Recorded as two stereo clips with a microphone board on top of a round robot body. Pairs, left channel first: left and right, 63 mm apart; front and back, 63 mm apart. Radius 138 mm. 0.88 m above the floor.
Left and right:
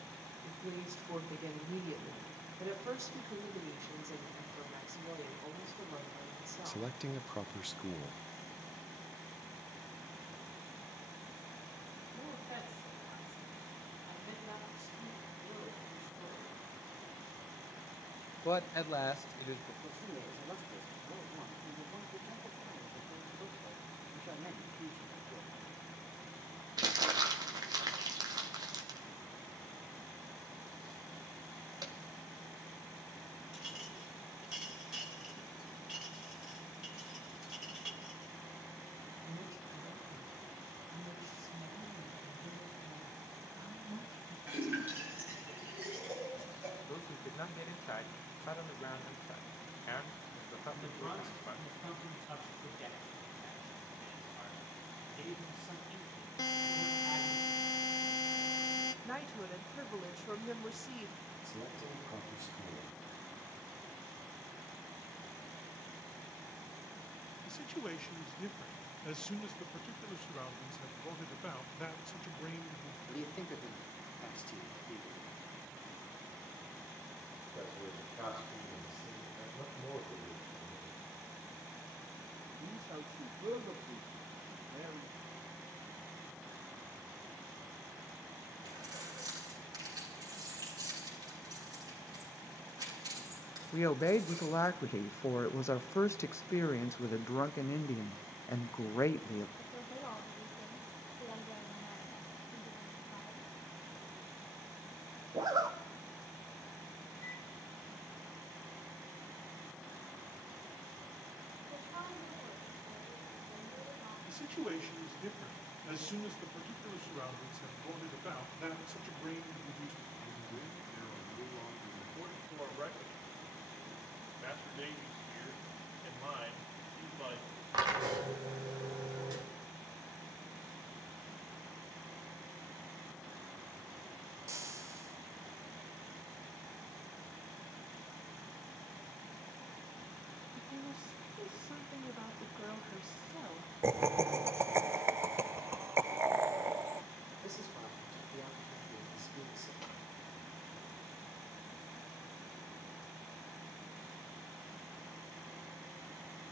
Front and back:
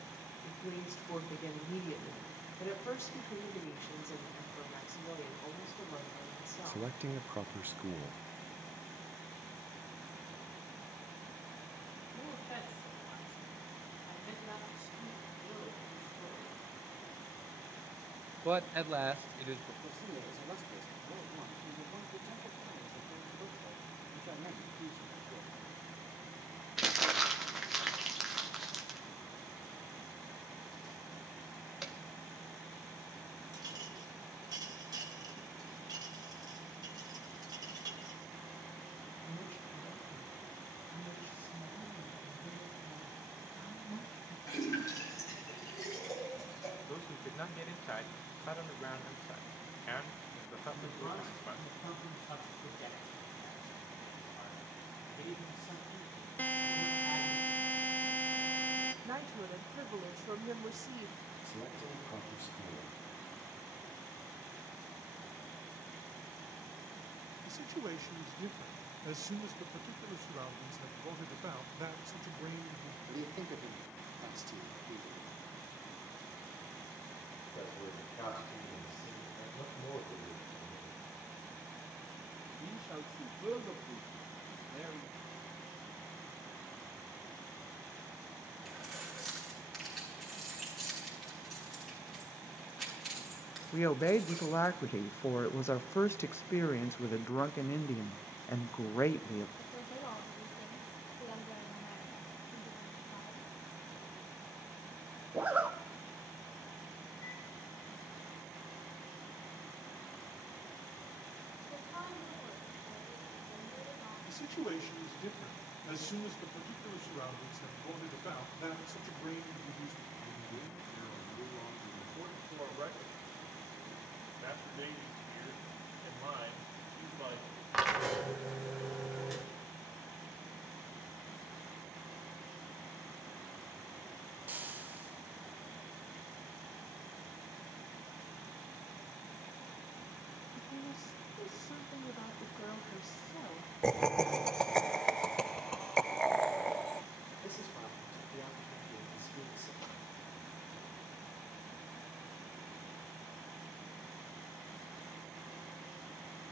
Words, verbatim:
Including sport began immediately, but at first between the Venetians and Emperor Maximilian almost to London itself. Selecting a proper school. No offense, said Maximilian. I meant not to speak ill of the sport. But at last it is brought. Corsiglia is illustrious and well known to be one of the gentle flowers of French literature, which are many preaching at court. How much powerful, how much smaller and therefore how much Those who could not get inside sat on the ground outside, and, as the hut was open in front, and the fountain touched the decks of the captured man's heart and gave him some inkling of immortality. Knighthood and privilege from him received. Selecting a proper school. The situation was different as soon as the particular surroundings had brought it about that such a brain would... What do you think of him? Asked he eagerly. Got terrific costume and singing, not much more could have been permitted. We shall see further proof of that very presently. We obeyed with alacrity, for it was our first experience with a drunken Indian, and greatly... But don't they all do these things? The unbridled American, whom you want to find? At the time her words, by whispers, were nearly gone... The situation was different as soon as the particular surroundings had brought it about that such a brain would reduce... And when there are no longer men. According to our records, Mister Corsiglia, Master Davies here, and mine, seems like... But there was still something about the girl herself. Missus Bobby took the opportunity to speak so...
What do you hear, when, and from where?
0.4 s a woman speaking: 45° right, 3 m
6.7 s a man speaking: 175° right, 0.6 m
12.1 s a woman speaking: 50° right, 7 m
18.4 s a man speaking: 120° left, 0.8 m
19.8 s a man speaking: 145° right, 3 m
26.8 s crumpling: 90° right, 2.0 m
33.5 s a clink: 170° right, 2.5 m
39.2 s a woman speaking: 60° right, 7.5 m
44.5 s a splash: 30° right, 7.5 m
46.9 s a man speaking: 55° left, 1.5 m
50.7 s a man speaking: 10° right, 6 m
56.4 s a buzzer: 65° left, 0.6 m
59.0 s a woman speaking: 175° right, 1.5 m
61.4 s a man speaking: 50° right, 8.5 m
67.5 s a man speaking: 170° left, 0.9 m
73.1 s a man speaking: 165° left, 1.6 m
77.5 s a man speaking: 10° right, 5 m
82.6 s a man speaking: 100° right, 1.6 m
88.7 s keys jangling: 85° right, 8.5 m
93.7 s a woman speaking: 50° left, 0.7 m
99.6 s a woman speaking: 20° left, 2.5 m
105.3 s a zipper: 110° right, 1.2 m
107.2 s a microwave: 30° left, 8 m
111.6 s a woman speaking: 60° right, 6 m
114.3 s a man speaking: 15° right, 3.5 m
120.2 s a man speaking: 20° left, 2.5 m
122.2 s a man speaking: 150° right, 3.5 m
127.7 s a drill: 90° right, 2.0 m
134.5 s frying: 120° right, 1.3 m
140.5 s a woman speaking: 15° right, 2.0 m
143.8 s laughter: 75° right, 0.5 m
147.4 s a man speaking: 55° right, 5.5 m
149.8 s a pop: 5° right, 9.5 m